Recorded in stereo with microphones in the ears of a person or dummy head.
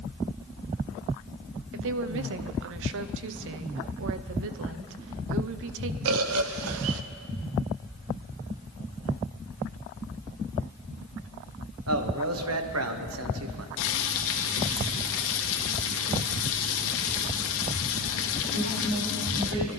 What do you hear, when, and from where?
1.7 s a woman speaking: 70° right (ahead or behind), 0.6 m
6.0 s a bird: 80° right, 0.7 m
11.9 s a man speaking: 75° right (ahead or behind), 1.2 m
13.8 s boiling: 75° left (ahead or behind), 1.2 m
18.5 s a woman speaking: 85° right, 6.5 m